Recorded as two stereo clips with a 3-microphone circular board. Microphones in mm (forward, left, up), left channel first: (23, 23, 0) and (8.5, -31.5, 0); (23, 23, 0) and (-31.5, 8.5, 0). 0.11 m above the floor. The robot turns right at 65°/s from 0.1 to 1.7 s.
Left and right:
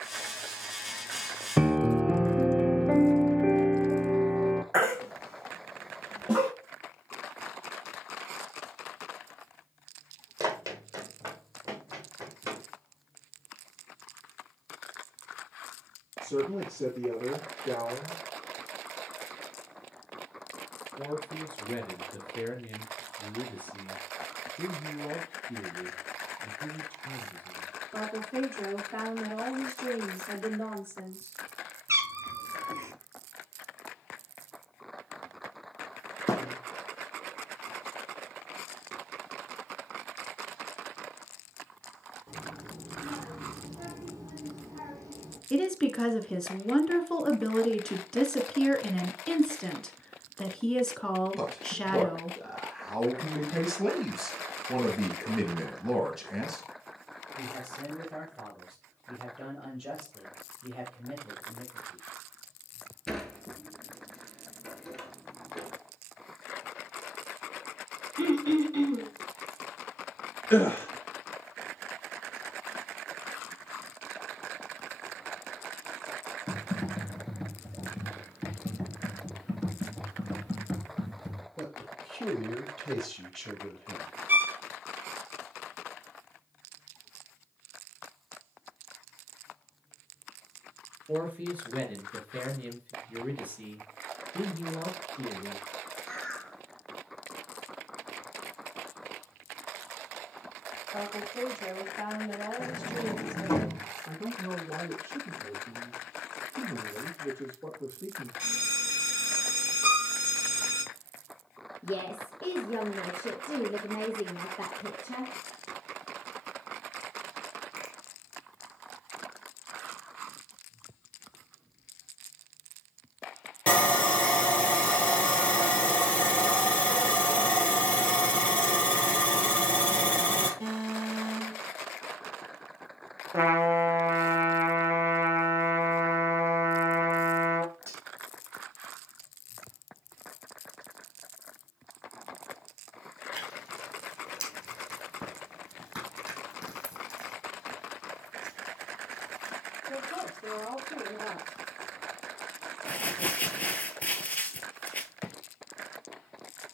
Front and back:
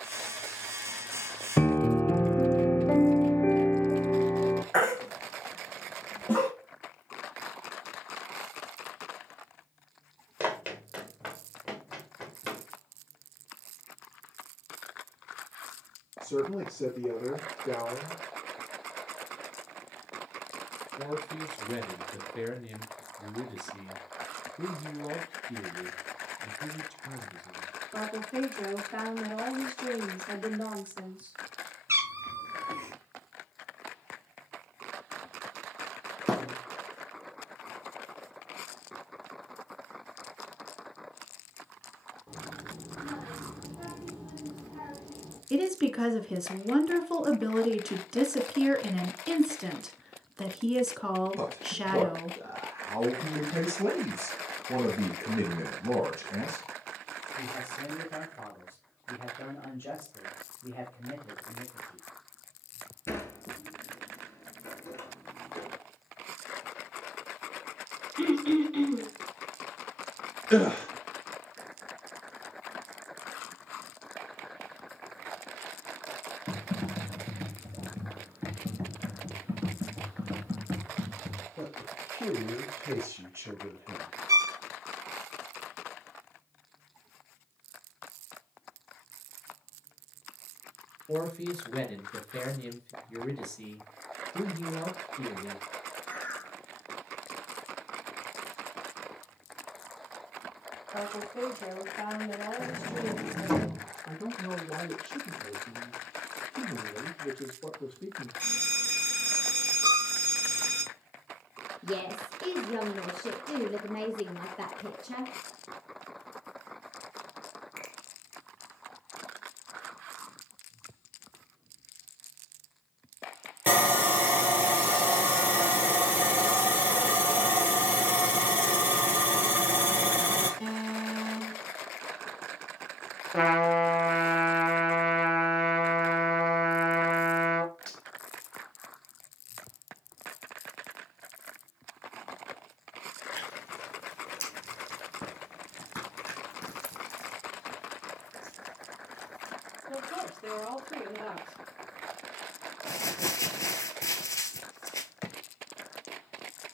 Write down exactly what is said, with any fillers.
Certainly, said the other, scowling. Orpheus wedded the fair nymph Eurydice, whom he loved dearly, and who returned to him. Barkilphedro found that all his dreams had been nonsense. It is because of his wonderful ability to disappear in an instant that he is called but, Shadow. But, uh, how can we pay slaves? One of the committeemen at large asked. We have slandered our fathers. We have done unjustly. We have committed iniquity. Ugh. Taste you children of him. Orpheus wedded the fair nymph Eurydice, whom he loved dearly. Barkilphedro found that all his dreams had... I don't know why it shouldn't be humanly, which is what we're speaking of. Yes, his young lordship do look amazing with that picture. They were all figured out.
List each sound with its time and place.
1.6 s a piano: 35° right, 0.5 m; by 4.6 s 30° right, 0.5 m
4.7 s a baby crying: 65° right, 2.5 m
6.3 s a snare drum: 45° right, 4 m
10.4 s running footsteps: 110° right, 2.0 m; by 12.6 s 70° right, 5 m
16.2 s a man speaking: 70° right, 4 m
21.0 s a man speaking: 120° left, 1.4 m
27.9 s a woman speaking: 110° right, 2 m
31.9 s a cat meowing: 130° right, 0.7 m
36.3 s a thud: 100° left, 1.0 m
42.3 s a child speaking: 90° right, 2.5 m
45.5 s a woman speaking: 130° left, 1.1 m
51.4 s a man speaking: 170° left, 2.5 m
57.4 s a man speaking: 40° right, 3.5 m
63.1 s a sliding door: 5° right, 1.3 m
68.2 s throat clearing: 90° right, 3 m
70.5 s a gasp: 70° left, 1.3 m
76.5 s typing on a keyboard: 160° left, 2 m
81.6 s a man speaking: 155° left, 3 m
84.3 s a violin: 155° right, 0.5 m
91.1 s a man speaking: 55° right, 2 m
96.1 s a bird: 10° left, 1.0 m
100.9 s a woman speaking: 40° right, 3.5 m
102.6 s a sliding door: 105° left, 1.3 m
104.0 s a man speaking: 65° right, 3.5 m
108.4 s a bell: 45° right, 4 m
109.8 s a violin: 165° right, 0.7 m
111.8 s a woman speaking: 115° left, 1.9 m
117.8 s a finger snap: 50° right, 1.3 m
123.7 s sawing: 140° left, 1.7 m
130.6 s an alarm: 80° right, 4 m
133.3 s a trumpet: 85° right, 1.3 m
137.9 s cutlery clinking: 60° right, 2.5 m
143.3 s tearing paper: 35° right, 3 m
149.9 s a man speaking: 95° right, 2.5 m
152.8 s crumpling: 15° left, 0.6 m